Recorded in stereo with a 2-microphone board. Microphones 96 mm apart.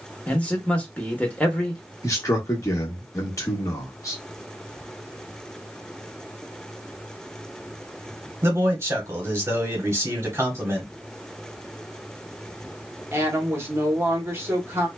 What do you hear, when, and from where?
0.3 s a man speaking: 15° left (ahead or behind), 0.8 m
2.0 s a man speaking: 35° left (ahead or behind), 1.1 m
8.4 s a man speaking: 25° right (ahead or behind), 1.1 m
13.1 s a woman speaking: 25° right (ahead or behind), 0.9 m